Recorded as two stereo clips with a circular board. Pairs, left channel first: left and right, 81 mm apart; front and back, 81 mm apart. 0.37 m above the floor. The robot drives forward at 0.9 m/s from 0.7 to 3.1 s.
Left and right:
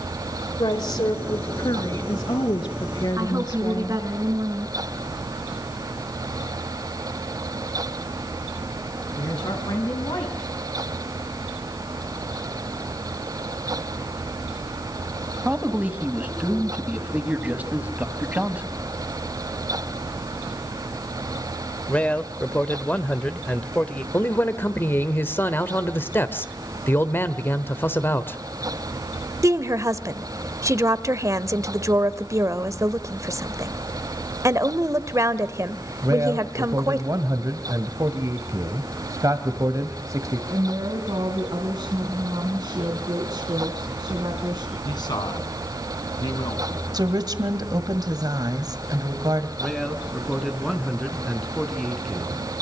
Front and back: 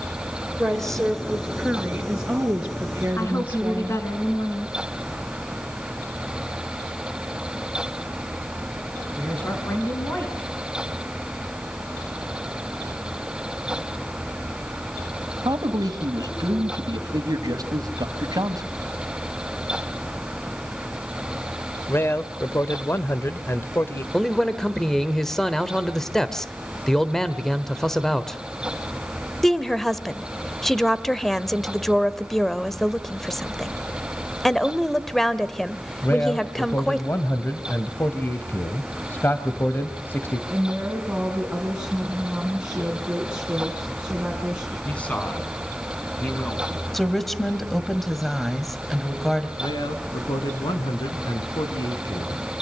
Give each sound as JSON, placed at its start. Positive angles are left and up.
{"t": 0.6, "sound": "a woman speaking", "azimuth_deg": 85, "distance_m": 4.5}
{"t": 3.2, "sound": "a woman speaking", "azimuth_deg": -55, "distance_m": 3.5}
{"t": 9.2, "sound": "a man speaking", "azimuth_deg": 70, "distance_m": 3.5}
{"t": 15.4, "sound": "a man speaking", "azimuth_deg": -160, "distance_m": 2.5}
{"t": 21.9, "sound": "a man speaking", "azimuth_deg": 30, "distance_m": 1.1}
{"t": 24.1, "sound": "a man speaking", "azimuth_deg": 80, "distance_m": 1.6}
{"t": 29.4, "sound": "a woman speaking", "azimuth_deg": -85, "distance_m": 1.2}
{"t": 36.0, "sound": "a man speaking", "azimuth_deg": -60, "distance_m": 1.6}
{"t": 40.5, "sound": "a woman speaking", "azimuth_deg": -100, "distance_m": 4.0}
{"t": 44.9, "sound": "a man speaking", "azimuth_deg": 75, "distance_m": 4.5}
{"t": 46.9, "sound": "a woman speaking", "azimuth_deg": -85, "distance_m": 1.9}
{"t": 49.6, "sound": "a man speaking", "azimuth_deg": 5, "distance_m": 3.5}